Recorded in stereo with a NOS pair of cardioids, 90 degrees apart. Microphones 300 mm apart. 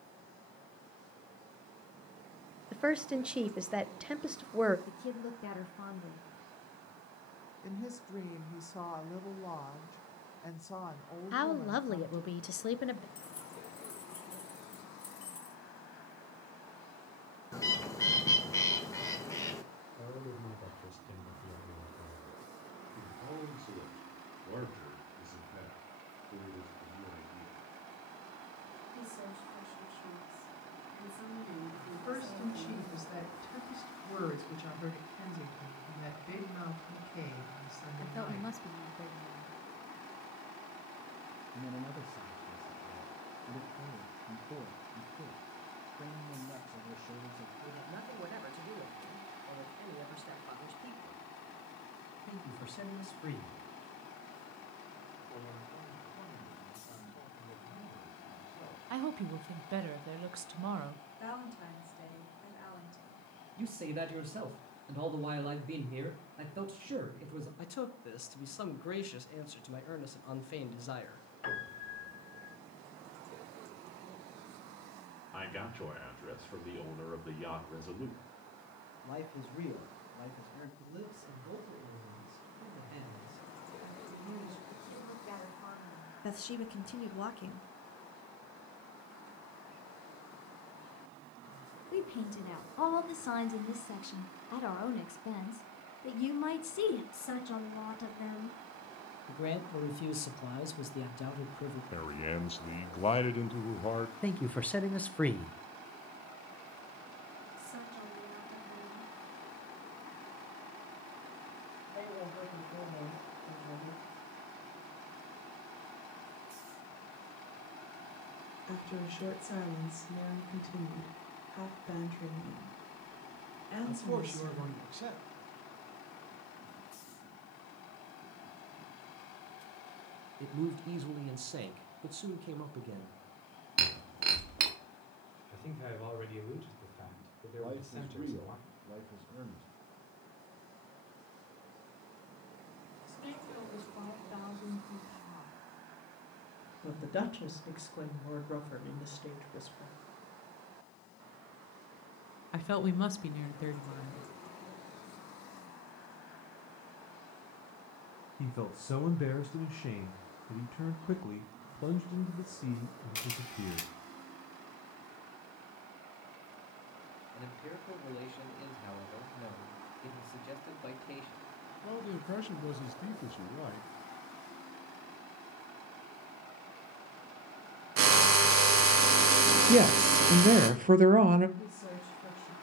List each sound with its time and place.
2.7 s a woman speaking: 5° right, 0.6 m
4.9 s a woman speaking: 50° left, 0.8 m
7.6 s a woman speaking: 10° left, 1.2 m
11.3 s a woman speaking: 50° left, 0.6 m
13.2 s keys jangling: 40° left, 4.5 m
17.5 s a bird: 10° left, 1.2 m
20.0 s a man speaking: 20° left, 3.5 m
22.9 s a man speaking: 45° right, 2.5 m
28.9 s a woman speaking: 70° right, 3 m
31.9 s a woman speaking: 35° left, 4.5 m
38.0 s a woman speaking: 10° left, 1.0 m
41.5 s a man speaking: 10° right, 1.1 m
47.6 s a man speaking: 55° right, 1.6 m
52.3 s a man speaking: 60° left, 2 m
55.3 s a man speaking: 40° left, 4 m
58.9 s a woman speaking: 65° right, 0.8 m
61.2 s a woman speaking: 40° left, 3.5 m
63.6 s a man speaking: 30° right, 1.9 m
67.6 s a man speaking: 65° left, 1.3 m
71.4 s a piano: 50° left, 4.5 m
75.3 s a man speaking: 5° left, 2.5 m
79.0 s a man speaking: 70° left, 1.5 m
80.8 s a man speaking: 65° right, 3 m
84.7 s a woman speaking: 65° left, 3.5 m
86.2 s a woman speaking: 50° left, 1.1 m
91.9 s a woman speaking: 65° left, 1.2 m
97.1 s a woman speaking: 65° left, 2 m
99.3 s a man speaking: 60° left, 1.3 m
101.9 s a man speaking: 20° left, 0.8 m
104.2 s a man speaking: 5° left, 0.8 m
107.6 s a woman speaking: 55° right, 2.5 m
111.9 s a woman speaking: 65° left, 3 m
118.7 s a woman speaking: 45° left, 3.5 m
123.9 s a man speaking: 65° right, 1.4 m
130.4 s a man speaking: 60° right, 1.0 m
133.8 s breaking glass: 60° right, 1.8 m
135.5 s a man speaking: 25° left, 3.5 m
137.6 s a man speaking: 15° right, 1.5 m
143.1 s a woman speaking: 60° left, 4.5 m
146.8 s a woman speaking: 35° left, 2.5 m
152.5 s a woman speaking: 70° left, 1.0 m
158.4 s a man speaking: 60° left, 0.9 m
163.2 s a camera shutter: 25° left, 1.9 m
167.3 s a man speaking: 30° left, 2 m
171.8 s a man speaking: 45° left, 0.9 m
178.0 s a drill: 65° right, 1.0 m
179.7 s a woman speaking: 25° right, 0.8 m
181.6 s a woman speaking: 60° left, 2.5 m